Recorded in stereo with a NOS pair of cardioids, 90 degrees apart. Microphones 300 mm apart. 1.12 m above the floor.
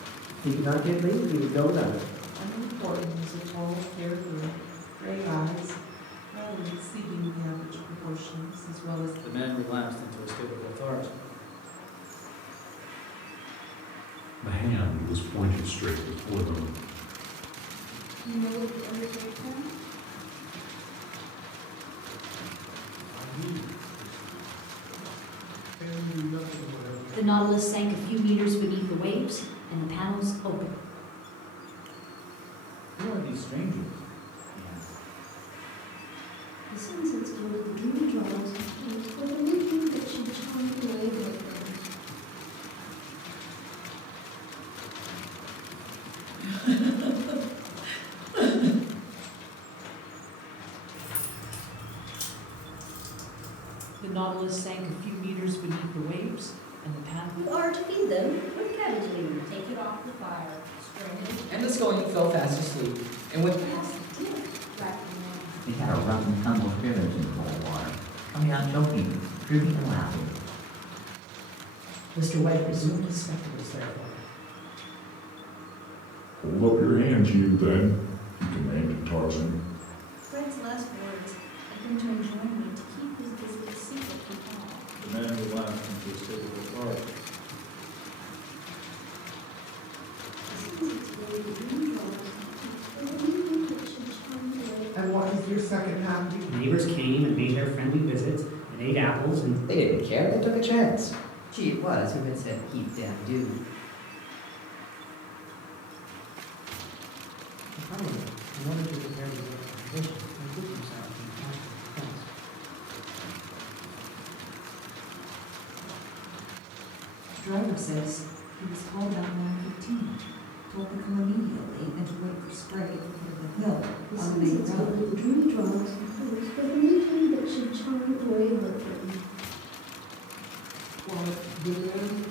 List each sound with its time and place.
0.4 s a man speaking: 25° right, 1.1 m; by 2.1 s 65° left, 0.7 m
2.4 s a woman speaking: 40° right, 1.2 m
9.2 s a man speaking: 70° left, 0.6 m
14.4 s a man speaking: 55° left, 0.5 m
18.2 s a woman speaking: 40° right, 1.3 m
23.1 s a man speaking: 45° left, 0.9 m
27.1 s a woman speaking: 55° left, 0.8 m
33.0 s a man speaking: 20° right, 0.8 m
36.7 s a woman speaking: 55° left, 1.0 m
46.4 s a giggle: 45° right, 1.1 m
50.9 s keys jangling: 25° left, 0.8 m
54.0 s a woman speaking: 25° right, 0.5 m
57.4 s a woman speaking: 45° right, 0.6 m
59.5 s a woman speaking: 30° right, 1.2 m
61.5 s a man speaking: 35° right, 0.8 m
63.6 s a woman speaking: 40° right, 1.0 m
65.7 s a man speaking: 5° left, 0.8 m
72.2 s a man speaking: 30° right, 0.6 m
76.4 s a man speaking: 15° left, 0.8 m
80.3 s a woman speaking: 50° right, 0.8 m
85.0 s a man speaking: 15° right, 0.8 m
90.5 s a woman speaking: 45° right, 1.1 m
95.0 s a woman speaking: 25° right, 0.9 m
96.5 s a man speaking: 30° right, 0.7 m
99.7 s a man speaking: 20° left, 0.6 m
101.5 s a woman speaking: 65° left, 0.5 m
107.8 s a man speaking: 5° right, 0.6 m
117.4 s a woman speaking: 50° right, 1.2 m
124.1 s a woman speaking: 70° right, 0.6 m
131.1 s a woman speaking: 20° left, 0.6 m